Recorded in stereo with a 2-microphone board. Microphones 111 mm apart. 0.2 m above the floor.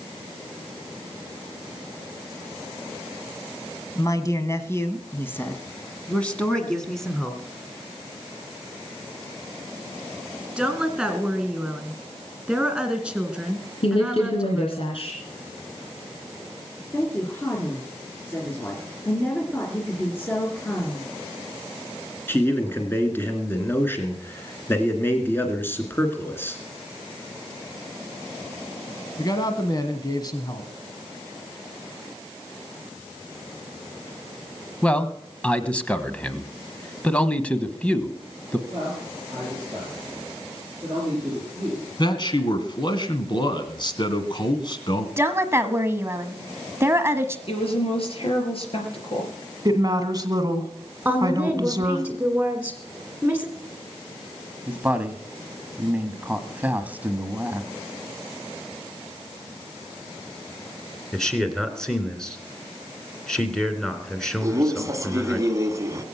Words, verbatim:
"My dear nephew," he said, "your story gives me some hope." "Don't let that worry you, Ellen. There are other children." He lifted the window sash. "Thank you heartily," said his wife. "I never thought you could be so kind." She even conveyed to him the notion that he had made the others superfluous. He got out the men and gave some help. Well, I discovered him, but only to the few. The well, I discovered him, but only to the few. That you were flesh and blood instead of cold stone. Don't let that worry you, Ellen. There are other... Ch it was a most terrible spectacle. It matters little. On I don't deserve... painted the words, Miss... His body remained caught fast in the wax. If she had not seen this, she dared not have shown herself from her height.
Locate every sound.
4.0 s a man speaking: 35° left (ahead or behind), 1.5 m; by 7.4 s centre (ahead or behind), 2 m
10.6 s a woman speaking: 10° right (ahead or behind), 2.5 m
13.8 s a woman speaking: 60° left (ahead or behind), 3 m
16.9 s a man speaking: 20° left (ahead or behind), 2.5 m
22.3 s a man speaking: 20° left (ahead or behind), 2.5 m
29.2 s a man speaking: 40° left (ahead or behind), 1.2 m
34.8 s a man speaking: 10° left (ahead or behind), 1.0 m
38.7 s a man speaking: 5° right (ahead or behind), 6 m
42.0 s a man speaking: 45° left (ahead or behind), 1.9 m
45.2 s a woman speaking: 25° right (ahead or behind), 1.1 m
47.5 s a woman speaking: 55° left (ahead or behind), 3.5 m
49.6 s a woman speaking: 35° right (ahead or behind), 1.7 m
51.0 s a woman speaking: 20° right (ahead or behind), 1.5 m
54.7 s a woman speaking: 15° right (ahead or behind), 1.2 m
61.1 s a man speaking: 5° left (ahead or behind), 2.5 m
64.4 s a man speaking: 30° right (ahead or behind), 1.5 m